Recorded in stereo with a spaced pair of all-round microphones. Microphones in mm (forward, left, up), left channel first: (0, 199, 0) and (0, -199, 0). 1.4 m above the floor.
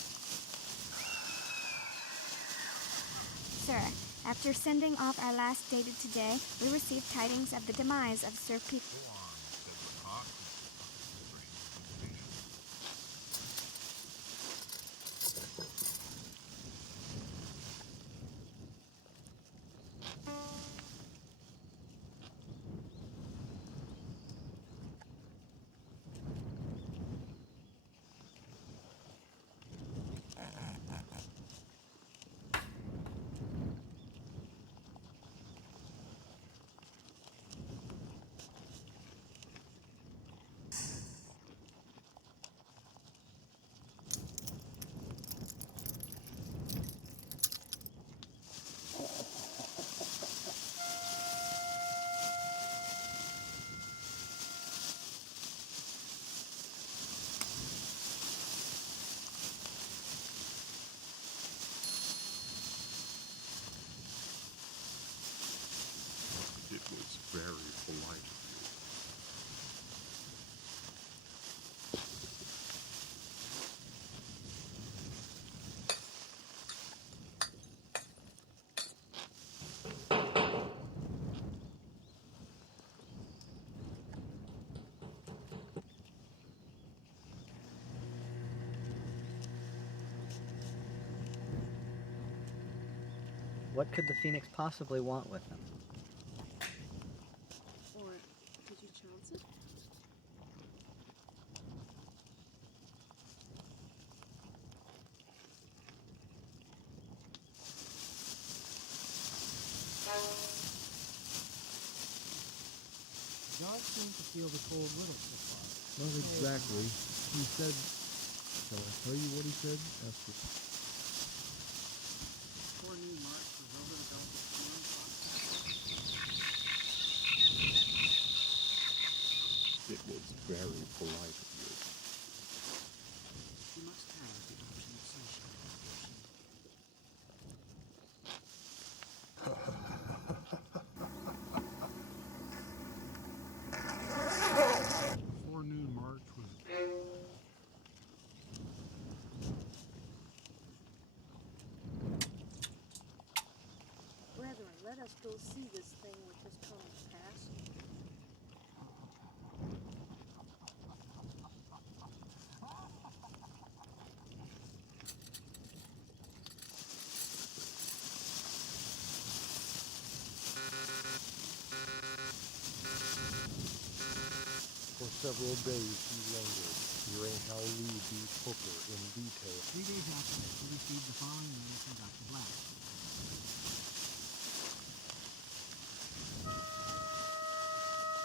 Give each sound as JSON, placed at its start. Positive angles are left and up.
{"t": 0.9, "sound": "laughter", "side_deg": -45}
{"t": 3.6, "sound": "a woman speaking", "side_deg": 55}
{"t": 8.9, "sound": "a man speaking", "side_deg": -55}
{"t": 13.3, "sound": "cutlery clinking", "side_deg": 10}
{"t": 20.3, "sound": "a piano", "side_deg": -65}
{"t": 30.2, "sound": "tape being pulled", "side_deg": -5}
{"t": 32.5, "sound": "a door slam", "side_deg": 65}
{"t": 40.7, "sound": "breaking glass", "side_deg": -75}
{"t": 44.1, "sound": "keys jangling", "side_deg": -10}
{"t": 48.9, "sound": "laughter", "side_deg": 15}
{"t": 50.8, "sound": "a flute", "side_deg": -15}
{"t": 57.4, "sound": "breaking glass", "side_deg": -45}
{"t": 61.8, "sound": "a chime", "side_deg": -80}
{"t": 66.7, "sound": "a man speaking", "side_deg": -40}
{"t": 71.9, "sound": "writing", "side_deg": 10}
{"t": 75.9, "sound": "hammering", "side_deg": 30}
{"t": 79.6, "sound": "hammering", "side_deg": -15}
{"t": 87.5, "sound": "a microwave", "side_deg": 80}
{"t": 93.7, "sound": "a man speaking", "side_deg": 0}
{"t": 96.4, "sound": "a crack", "side_deg": 75}
{"t": 97.9, "sound": "a woman speaking", "side_deg": 35}
{"t": 99.3, "sound": "writing", "side_deg": 35}
{"t": 110.0, "sound": "a violin", "side_deg": 90}
{"t": 113.5, "sound": "a man speaking", "side_deg": -55}
{"t": 116.0, "sound": "a man speaking", "side_deg": 35}
{"t": 120.4, "sound": "a whoosh", "side_deg": 55}
{"t": 122.6, "sound": "a man speaking", "side_deg": -45}
{"t": 125.2, "sound": "a bird", "side_deg": 70}
{"t": 129.9, "sound": "a man speaking", "side_deg": -20}
{"t": 133.8, "sound": "a man speaking", "side_deg": 35}
{"t": 139.4, "sound": "laughter", "side_deg": 40}
{"t": 141.0, "sound": "a zipper", "side_deg": 10}
{"t": 145.3, "sound": "a man speaking", "side_deg": 50}
{"t": 146.7, "sound": "a violin", "side_deg": 25}
{"t": 152.2, "sound": "a splash", "side_deg": -70}
{"t": 154.4, "sound": "a woman speaking", "side_deg": -10}
{"t": 158.7, "sound": "laughter", "side_deg": -75}
{"t": 165.1, "sound": "cutlery clinking", "side_deg": 35}
{"t": 170.6, "sound": "an alarm clock", "side_deg": -25}
{"t": 175.0, "sound": "a man speaking", "side_deg": 0}
{"t": 179.7, "sound": "a man speaking", "side_deg": -50}
{"t": 186.4, "sound": "a flute", "side_deg": 45}